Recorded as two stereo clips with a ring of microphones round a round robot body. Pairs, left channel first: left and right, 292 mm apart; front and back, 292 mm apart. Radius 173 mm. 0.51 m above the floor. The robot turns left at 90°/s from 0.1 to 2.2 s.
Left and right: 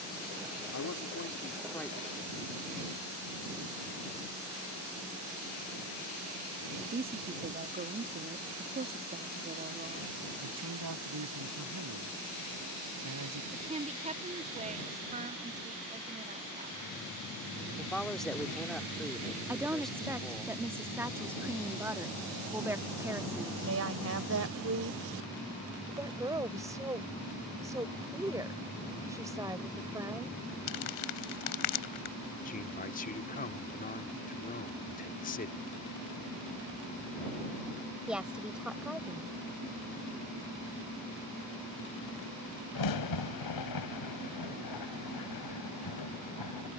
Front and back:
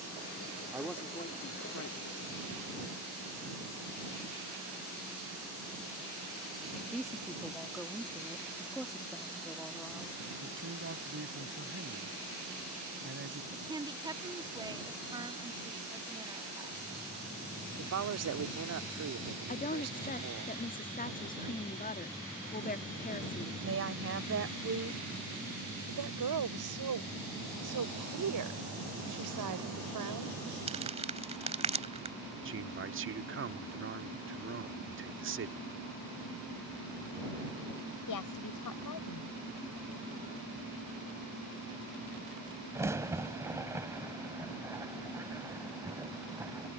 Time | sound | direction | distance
0.7 | a man speaking | 105° left | ?
6.8 | a woman speaking | 90° right | ?
10.4 | a man speaking | 125° right | ?
13.5 | a woman speaking | 120° right | ?
17.8 | a man speaking | straight behind | ?
19.5 | a woman speaking | 15° right | ?
23.6 | a woman speaking | 135° right | ?
25.9 | a woman speaking | 170° right | ?
30.7 | crumpling | 110° left | ?
32.5 | a man speaking | 145° left | ?
38.1 | a woman speaking | 5° right | ?
42.8 | a crack | 100° left | ?